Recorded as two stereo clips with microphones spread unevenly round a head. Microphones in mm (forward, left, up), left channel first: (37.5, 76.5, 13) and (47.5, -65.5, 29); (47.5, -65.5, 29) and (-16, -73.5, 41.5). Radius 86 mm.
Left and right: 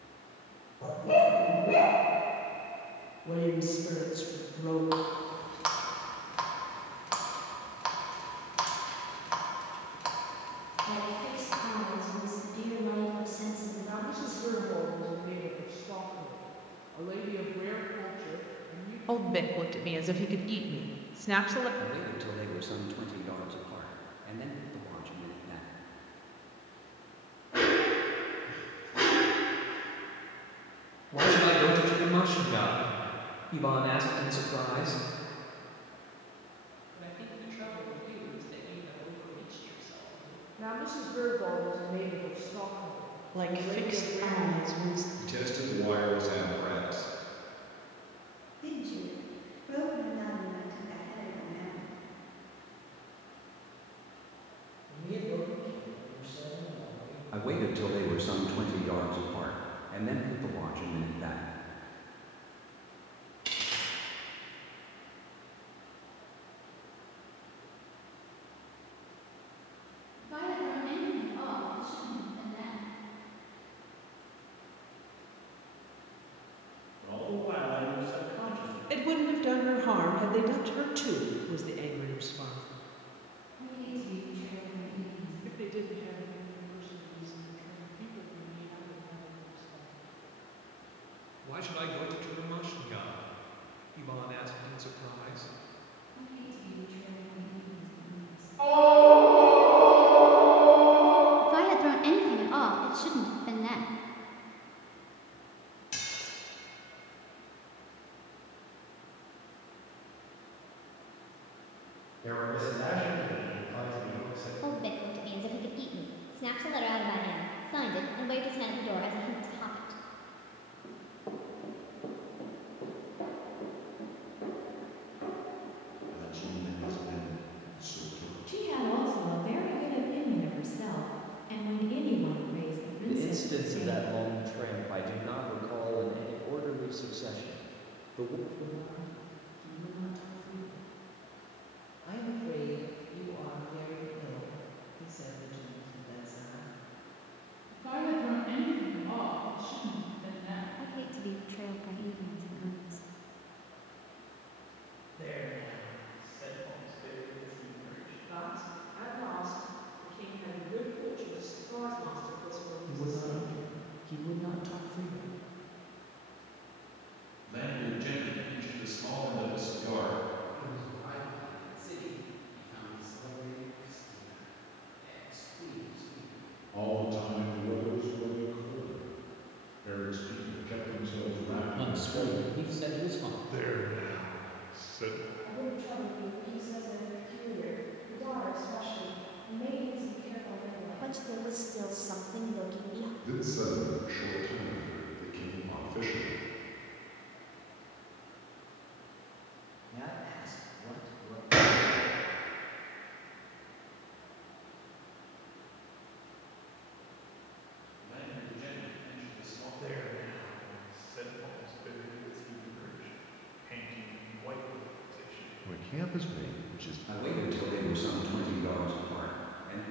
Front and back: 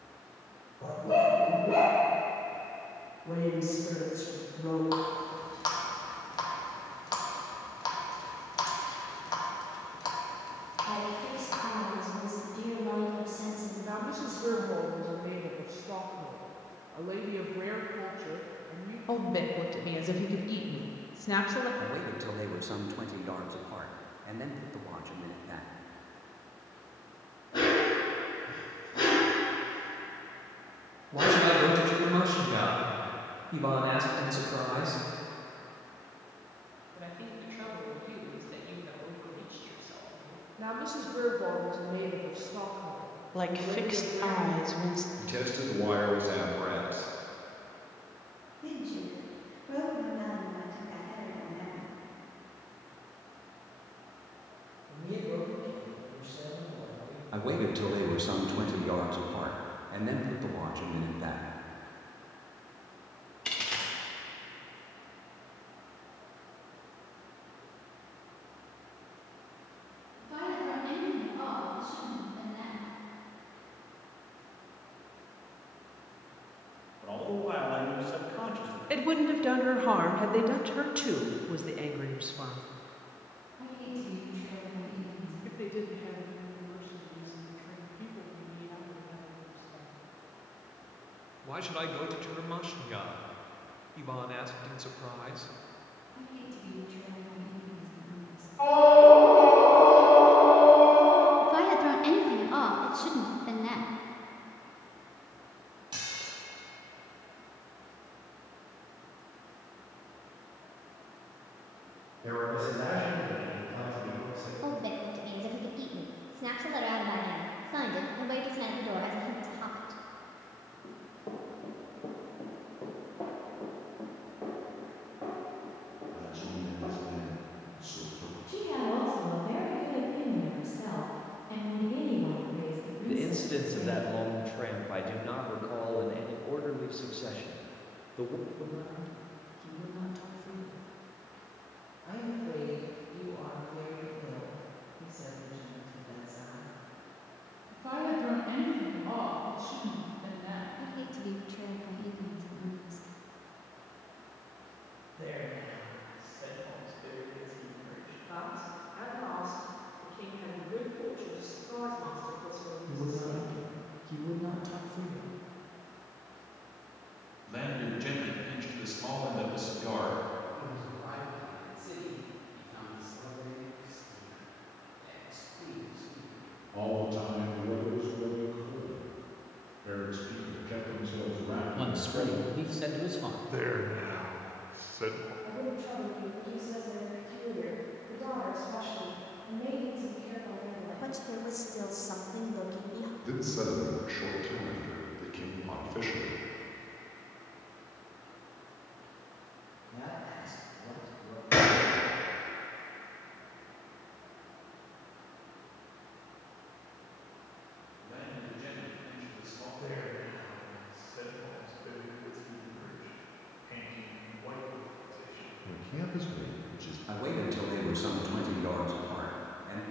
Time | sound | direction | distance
0.8 | a dog barking | 45° left | 1.0 m
3.2 | a woman speaking | 50° left | 1.1 m
4.9 | a running tap | 5° right | 0.8 m
10.9 | a woman speaking | 90° left | 2.5 m
13.8 | a woman speaking | 145° right | 0.5 m
19.1 | a woman speaking | 5° left | 0.6 m
21.8 | a man speaking | 130° right | 0.6 m
27.5 | a dog barking | 20° left | 2 m
31.1 | a man speaking | 155° left | 0.8 m
37.0 | a woman speaking | 110° right | 1.4 m
40.6 | a woman speaking | 165° right | 0.6 m
43.3 | a woman speaking | 65° right | 0.9 m
45.2 | a man speaking | 110° right | 1.1 m
48.6 | a woman speaking | 110° left | 2 m
54.9 | a man speaking | 160° right | 1.4 m
57.3 | a man speaking | 160° right | 0.7 m
63.5 | a dropped coin | 75° right | 0.8 m
70.2 | a woman speaking | 165° right | 2.5 m
77.0 | a man speaking | 80° right | 1.6 m
78.9 | a woman speaking | 95° right | 0.6 m
83.6 | a woman speaking | 125° right | 2 m
85.4 | a woman speaking | 45° right | 1.1 m
91.4 | a man speaking | 90° right | 0.8 m
96.2 | a woman speaking | 80° right | 2.0 m
98.6 | a scream | 40° right | 1.6 m
101.4 | a woman speaking | 30° left | 0.5 m
105.9 | dishes clattering | 145° left | 0.6 m
112.2 | a man speaking | 160° left | 2.5 m
114.6 | a woman speaking | 150° left | 0.5 m
120.8 | running footsteps | 5° left | 1.7 m
126.1 | a man speaking | 100° left | 1.2 m
128.5 | a woman speaking | 65° left | 1.2 m
133.1 | a man speaking | 35° right | 0.8 m
138.5 | a man speaking | 80° right | 1.6 m
142.1 | a woman speaking | 70° left | 0.7 m
147.7 | a woman speaking | 140° right | 1.4 m
150.8 | a woman speaking | 20° left | 0.7 m
155.2 | a man speaking | 170° left | 1.6 m
158.3 | a man speaking | 55° right | 1.7 m
162.9 | a man speaking | straight behind | 1.1 m
167.5 | a man speaking | 85° right | 2.5 m
170.5 | a man speaking | 175° left | 2.5 m
176.7 | a man speaking | 160° left | 1.3 m
181.8 | a man speaking | 85° right | 0.8 m
183.5 | a man speaking | 115° right | 0.7 m
185.4 | a woman speaking | 160° right | 1.4 m
191.0 | a woman speaking | 25° right | 0.8 m
193.2 | a man speaking | 80° right | 1.6 m
199.9 | a man speaking | 5° left | 1.3 m
201.5 | a gunshot | 30° right | 0.9 m
208.0 | a man speaking | 140° left | 1.9 m
209.8 | a man speaking | straight ahead | 1.9 m
215.7 | a man speaking | 15° left | 0.5 m
217.1 | a man speaking | 135° right | 1.0 m